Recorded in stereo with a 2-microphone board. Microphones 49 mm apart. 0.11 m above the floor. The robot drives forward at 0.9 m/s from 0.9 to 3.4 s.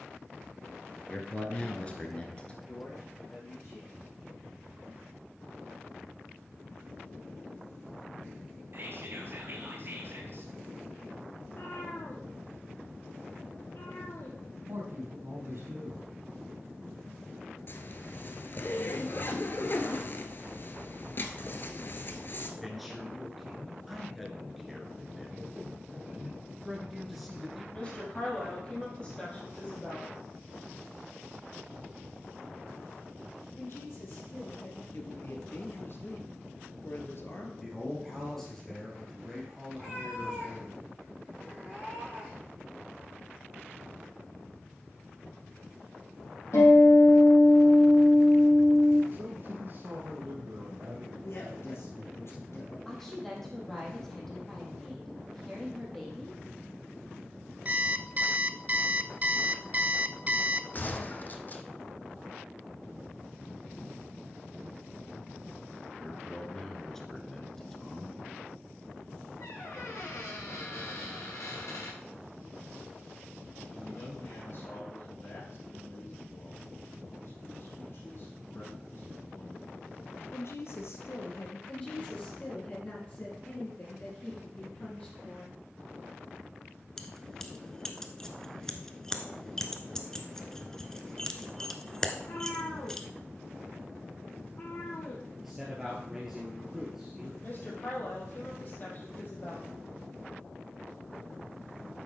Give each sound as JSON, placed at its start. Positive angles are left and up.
{"t": 1.1, "sound": "a man speaking", "side_deg": 25, "distance_m": 1.6}
{"t": 2.7, "sound": "a man speaking", "side_deg": 70, "distance_m": 4.0}
{"t": 8.7, "sound": "whispering", "side_deg": -50, "distance_m": 2.5}
{"t": 11.4, "sound": "a cat meowing", "side_deg": 55, "distance_m": 4.5}
{"t": 14.7, "sound": "a man speaking", "side_deg": -60, "distance_m": 3.0}
{"t": 17.7, "sound": "a zipper", "side_deg": 45, "distance_m": 0.9}
{"t": 22.6, "sound": "a man speaking", "side_deg": 0, "distance_m": 1.7}
{"t": 27.7, "sound": "a woman speaking", "side_deg": 25, "distance_m": 3.5}
{"t": 33.6, "sound": "a woman speaking", "side_deg": 55, "distance_m": 3.0}
{"t": 34.9, "sound": "a woman speaking", "side_deg": 50, "distance_m": 1.7}
{"t": 37.6, "sound": "a man speaking", "side_deg": 10, "distance_m": 2.5}
{"t": 39.7, "sound": "a cat meowing", "side_deg": 10, "distance_m": 3.5}
{"t": 46.5, "sound": "a guitar", "side_deg": 70, "distance_m": 4.0}
{"t": 49.1, "sound": "a man speaking", "side_deg": -55, "distance_m": 2.0}
{"t": 51.2, "sound": "a man speaking", "side_deg": 60, "distance_m": 3.0}
{"t": 52.9, "sound": "a woman speaking", "side_deg": 10, "distance_m": 3.5}
{"t": 57.6, "sound": "an alarm clock", "side_deg": -35, "distance_m": 0.5}
{"t": 60.7, "sound": "a gunshot", "side_deg": 35, "distance_m": 0.9}
{"t": 66.0, "sound": "a man speaking", "side_deg": 10, "distance_m": 1.2}
{"t": 69.4, "sound": "a squeak", "side_deg": 70, "distance_m": 5.0}
{"t": 73.7, "sound": "a man speaking", "side_deg": 50, "distance_m": 4.5}
{"t": 80.3, "sound": "a woman speaking", "side_deg": 60, "distance_m": 2.0}
{"t": 81.7, "sound": "a woman speaking", "side_deg": 30, "distance_m": 2.5}
{"t": 87.0, "sound": "keys jangling", "side_deg": 15, "distance_m": 0.9}
{"t": 92.1, "sound": "a cat meowing", "side_deg": 75, "distance_m": 3.0}
{"t": 95.4, "sound": "a man speaking", "side_deg": -5, "distance_m": 1.8}
{"t": 97.4, "sound": "a woman speaking", "side_deg": 40, "distance_m": 3.5}